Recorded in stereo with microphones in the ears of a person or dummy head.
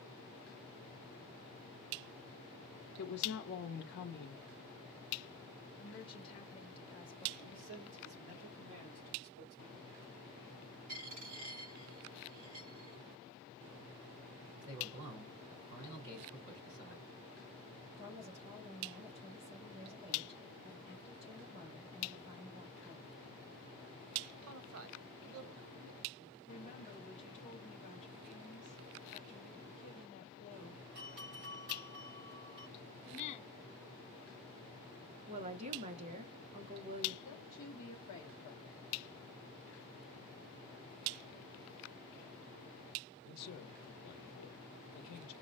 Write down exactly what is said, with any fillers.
It was not long in coming. The merchant happened to pass by. He sent his magic commands to the sportsman. They were blown. Final gates were pushed aside. Tom was a tall young man of twenty-seven years of age, with an active turn of barber and a fine black coat. Qualified. Remember what you told me about your feelings after you were given that blow? Amen. Well, I do, my dear. Uncle William. Don't you be afraid of her. Yes, sir.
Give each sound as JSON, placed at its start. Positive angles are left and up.
{"t": 3.0, "sound": "a woman speaking", "side_deg": 55, "distance_m": 0.6}
{"t": 5.8, "sound": "a woman speaking", "side_deg": 30, "distance_m": 0.8}
{"t": 7.4, "sound": "a man speaking", "side_deg": -40, "distance_m": 2.5}
{"t": 10.9, "sound": "a dropped coin", "side_deg": -40, "distance_m": 4.0}
{"t": 14.6, "sound": "a man speaking", "side_deg": -40, "distance_m": 3.0}
{"t": 18.0, "sound": "a woman speaking", "side_deg": -45, "distance_m": 3.5}
{"t": 24.4, "sound": "a man speaking", "side_deg": -80, "distance_m": 0.7}
{"t": 26.5, "sound": "a woman speaking", "side_deg": 40, "distance_m": 1.1}
{"t": 30.9, "sound": "a doorbell", "side_deg": -45, "distance_m": 4.0}
{"t": 33.0, "sound": "a woman speaking", "side_deg": 35, "distance_m": 0.6}
{"t": 35.3, "sound": "a woman speaking", "side_deg": -30, "distance_m": 0.8}
{"t": 37.2, "sound": "a woman speaking", "side_deg": 60, "distance_m": 0.7}
{"t": 43.2, "sound": "a man speaking", "side_deg": 55, "distance_m": 0.7}